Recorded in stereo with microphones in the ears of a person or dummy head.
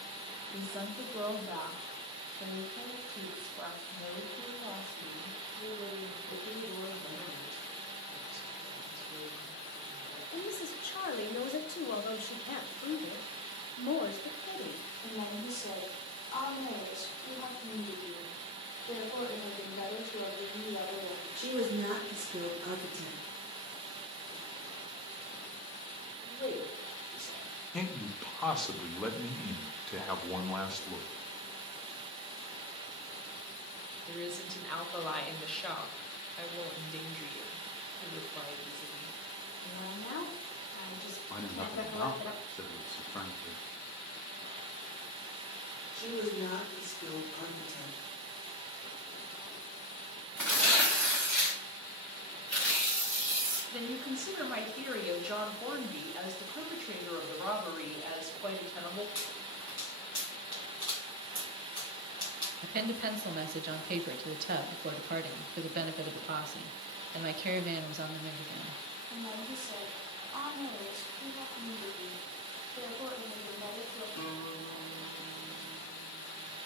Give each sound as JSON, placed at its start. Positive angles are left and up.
{"t": 0.5, "sound": "a woman speaking", "side_deg": -15, "distance_m": 1.6}
{"t": 5.5, "sound": "a woman speaking", "side_deg": 80, "distance_m": 3.5}
{"t": 10.3, "sound": "a woman speaking", "side_deg": 50, "distance_m": 1.0}
{"t": 15.0, "sound": "a woman speaking", "side_deg": 40, "distance_m": 3.5}
{"t": 21.4, "sound": "a woman speaking", "side_deg": -40, "distance_m": 1.5}
{"t": 26.2, "sound": "a man speaking", "side_deg": 30, "distance_m": 3.0}
{"t": 27.7, "sound": "a man speaking", "side_deg": 0, "distance_m": 0.9}
{"t": 34.1, "sound": "a woman speaking", "side_deg": 10, "distance_m": 1.1}
{"t": 39.6, "sound": "a woman speaking", "side_deg": 75, "distance_m": 2.5}
{"t": 41.3, "sound": "a man speaking", "side_deg": 15, "distance_m": 0.7}
{"t": 45.9, "sound": "a woman speaking", "side_deg": 40, "distance_m": 3.5}
{"t": 50.4, "sound": "tearing paper", "side_deg": 10, "distance_m": 1.1}
{"t": 53.7, "sound": "a woman speaking", "side_deg": -5, "distance_m": 1.6}
{"t": 59.1, "sound": "a pop", "side_deg": 30, "distance_m": 4.0}
{"t": 62.6, "sound": "a woman speaking", "side_deg": -50, "distance_m": 0.7}
{"t": 69.1, "sound": "a woman speaking", "side_deg": -20, "distance_m": 1.8}
{"t": 74.2, "sound": "a guitar", "side_deg": 40, "distance_m": 3.5}